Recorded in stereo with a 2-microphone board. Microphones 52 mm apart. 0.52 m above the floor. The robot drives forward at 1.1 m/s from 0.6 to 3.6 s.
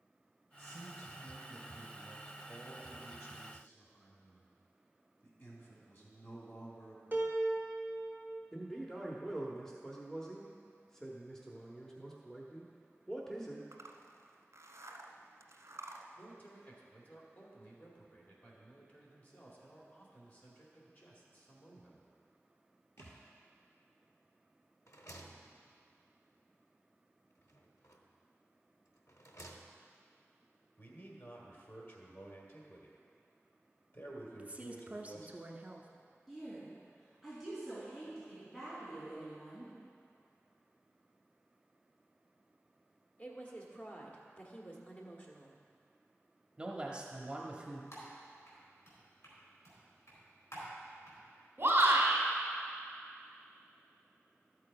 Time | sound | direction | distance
0.6 | a man speaking | 55° left (ahead or behind) | 2.5 m
7.1 | a piano | 40° right (ahead or behind) | 0.9 m
8.5 | a man speaking | 10° left (ahead or behind) | 1.0 m
13.7 | a zipper | 80° right | 1.1 m
16.2 | a man speaking | 40° left (ahead or behind) | 2.5 m
23.0 | a thud | 70° left (ahead or behind) | 2.5 m
24.9 | a rattle | 80° left | 0.8 m
30.8 | a man speaking | 55° left (ahead or behind) | 1.7 m
34.4 | a woman speaking | 30° right (ahead or behind) | 0.9 m
36.3 | a woman speaking | 10° left (ahead or behind) | 4 m
43.2 | a woman speaking | 35° left (ahead or behind) | 1.3 m
46.6 | a man speaking | 20° right (ahead or behind) | 1.0 m
47.9 | typing on a keyboard | 80° left | 4 m
51.6 | a shout | 55° right (ahead or behind) | 1.8 m